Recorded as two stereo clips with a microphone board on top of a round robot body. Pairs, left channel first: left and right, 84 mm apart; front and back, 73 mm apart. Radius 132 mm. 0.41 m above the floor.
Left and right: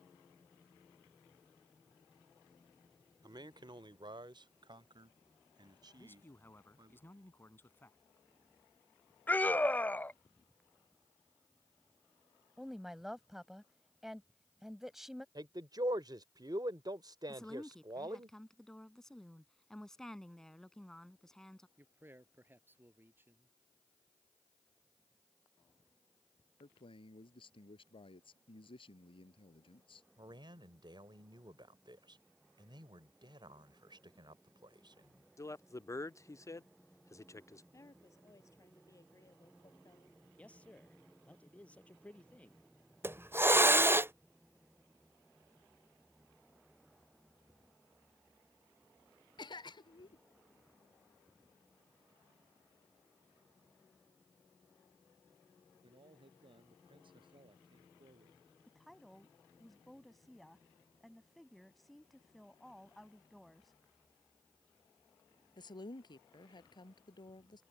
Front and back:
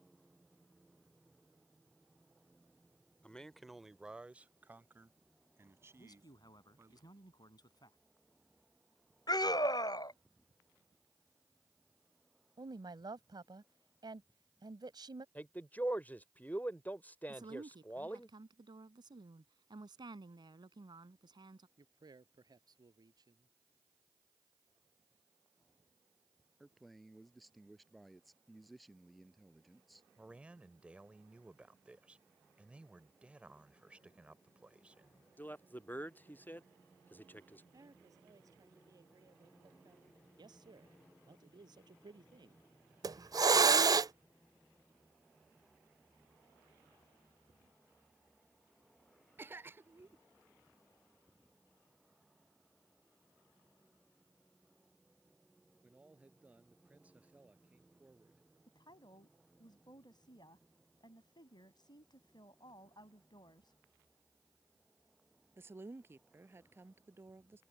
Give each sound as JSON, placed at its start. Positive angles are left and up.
{"t": 3.2, "sound": "a man speaking", "azimuth_deg": -70}
{"t": 6.0, "sound": "a man speaking", "azimuth_deg": 25}
{"t": 9.3, "sound": "a scream", "azimuth_deg": 20}
{"t": 12.6, "sound": "a woman speaking", "azimuth_deg": -175}
{"t": 15.3, "sound": "a man speaking", "azimuth_deg": -65}
{"t": 17.3, "sound": "a woman speaking", "azimuth_deg": 175}
{"t": 21.8, "sound": "a man speaking", "azimuth_deg": -155}
{"t": 26.6, "sound": "a man speaking", "azimuth_deg": 90}
{"t": 30.2, "sound": "a man speaking", "azimuth_deg": -110}
{"t": 35.4, "sound": "a man speaking", "azimuth_deg": 55}
{"t": 37.7, "sound": "a woman speaking", "azimuth_deg": 140}
{"t": 40.4, "sound": "a man speaking", "azimuth_deg": 165}
{"t": 43.0, "sound": "a hiss", "azimuth_deg": -155}
{"t": 49.4, "sound": "a cough", "azimuth_deg": 120}
{"t": 55.8, "sound": "a man speaking", "azimuth_deg": -110}
{"t": 58.7, "sound": "a woman speaking", "azimuth_deg": 0}
{"t": 65.6, "sound": "a woman speaking", "azimuth_deg": 120}